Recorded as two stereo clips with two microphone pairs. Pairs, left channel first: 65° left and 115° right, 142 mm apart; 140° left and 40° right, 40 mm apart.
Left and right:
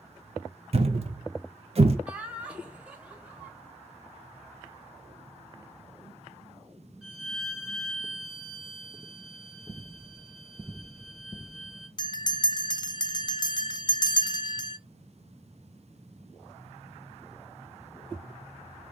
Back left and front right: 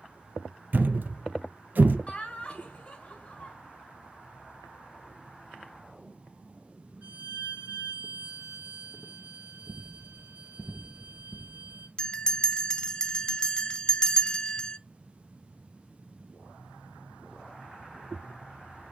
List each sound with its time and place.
0.7 s a thud: 70° right, 0.5 m
2.1 s laughter: 170° left, 1.6 m
7.0 s a violin: 20° right, 2.5 m
12.0 s a bell: 90° left, 0.5 m